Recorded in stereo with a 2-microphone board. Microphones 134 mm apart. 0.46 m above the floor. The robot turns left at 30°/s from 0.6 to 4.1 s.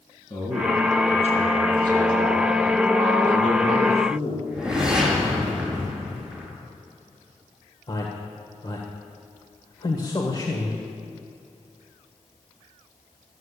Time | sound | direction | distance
0.3 | a man speaking | 145° left | 5 m
4.5 | a whoosh | 5° right (ahead or behind) | 5 m
7.9 | a man speaking | 35° left (ahead or behind) | 1.5 m